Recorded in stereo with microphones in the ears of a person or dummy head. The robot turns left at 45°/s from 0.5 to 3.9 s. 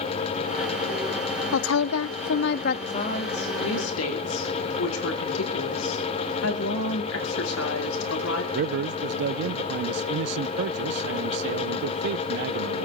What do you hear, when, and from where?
1.5 s a woman speaking: 110° left, 0.6 m; by 2.8 s 50° left, 0.6 m
2.9 s a woman speaking: 150° left, 2.5 m; by 8.4 s 100° left, 2.5 m
8.5 s a man speaking: 60° right (ahead or behind), 0.5 m